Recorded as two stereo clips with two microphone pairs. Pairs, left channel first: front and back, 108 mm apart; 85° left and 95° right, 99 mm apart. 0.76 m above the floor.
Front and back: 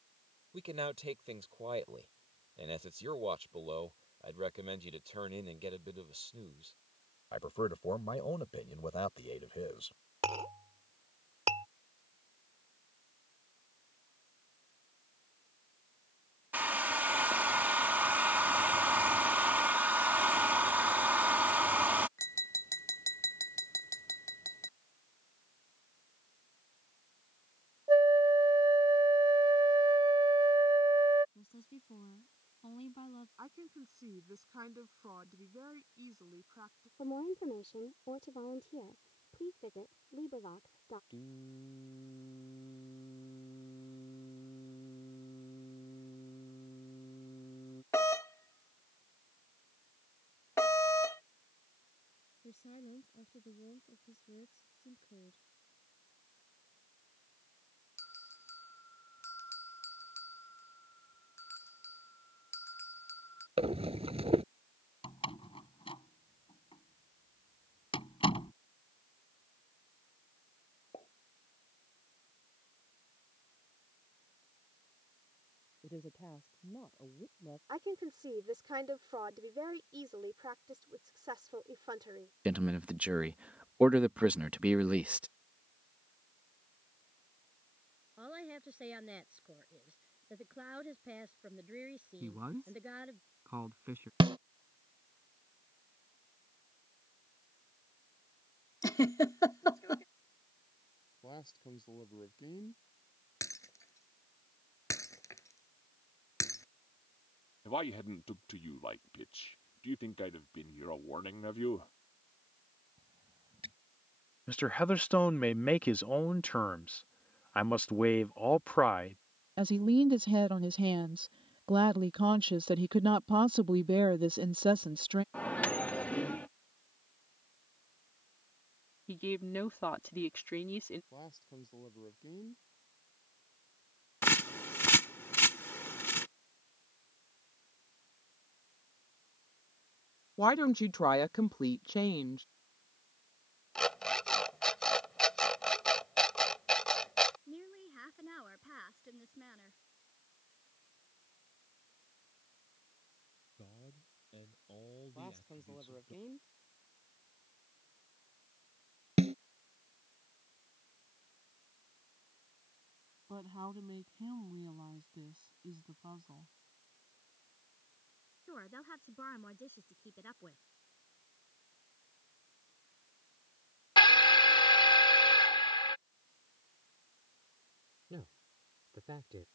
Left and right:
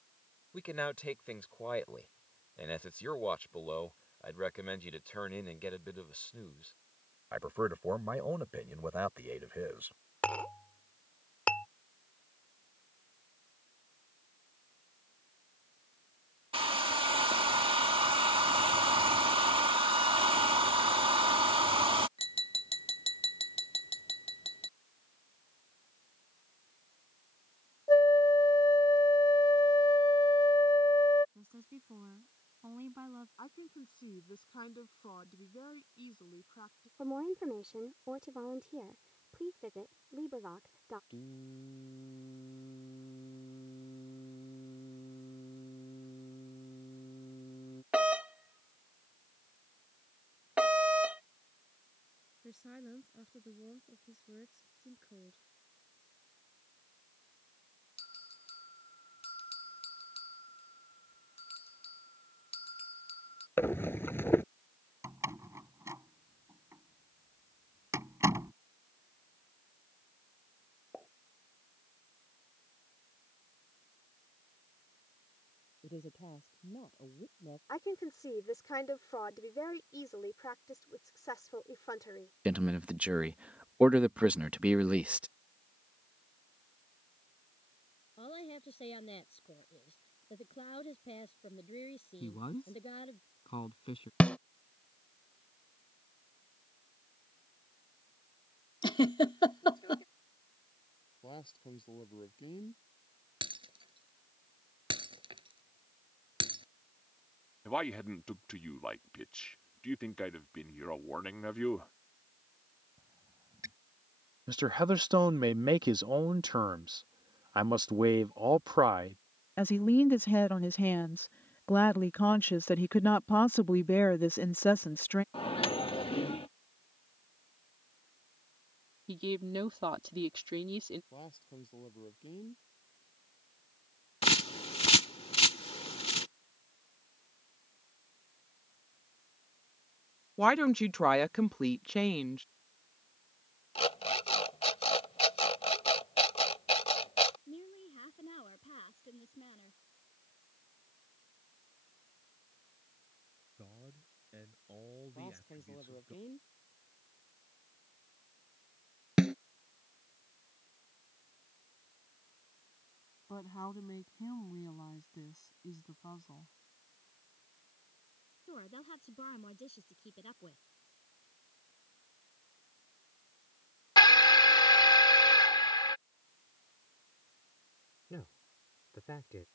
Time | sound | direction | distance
0.5 | a man speaking | 160° left | ?
7.3 | a man speaking | 25° right | ?
10.2 | a clink | 160° left | ?
16.5 | a hair dryer | 110° right | ?
22.2 | tapping | 65° left | ?
27.9 | a flute | 135° left | ?
31.4 | a woman speaking | 30° right | ?
33.4 | a woman speaking | 125° left | ?
37.0 | a woman speaking | 15° right | ?
41.1 | singing | 45° left | ?
47.9 | a doorbell | 35° right | ?
52.4 | a woman speaking | 10° right | ?
58.0 | a bell | 65° left | ?
63.6 | breathing | 155° left | ?
65.0 | a door slam | 35° right | ?
70.9 | a pop | 10° right | ?
75.8 | a woman speaking | 70° left | ?
77.7 | a woman speaking | 135° left | ?
82.5 | a man speaking | 140° right | ?
88.2 | a woman speaking | 100° left | ?
92.2 | a man speaking | 110° left | ?
94.2 | a snare drum | 160° left | ?
98.8 | a giggle | 55° left | ?
101.2 | a man speaking | 50° left | ?
103.4 | breaking glass | 60° right | ?
107.7 | a man speaking | 5° left | ?
113.0 | a squeak | 150° right | ?
114.5 | a man speaking | 75° right | ?
119.6 | a woman speaking | 155° left | ?
125.3 | a microwave | 75° left | ?
129.1 | a woman speaking | 70° right | ?
131.1 | a man speaking | 50° left | ?
134.2 | a bird | 70° left | ?
140.4 | a woman speaking | straight ahead | ?
143.8 | an alarm clock | 85° left | ?
147.5 | a woman speaking | 95° left | ?
153.6 | a man speaking | 25° right | ?
155.2 | a man speaking | 85° left | ?
159.2 | a snare drum | straight behind | ?
163.3 | a woman speaking | 135° left | ?
168.5 | a woman speaking | 70° left | ?
174.0 | an alarm | 40° left | ?
178.1 | a man speaking | 145° left | ?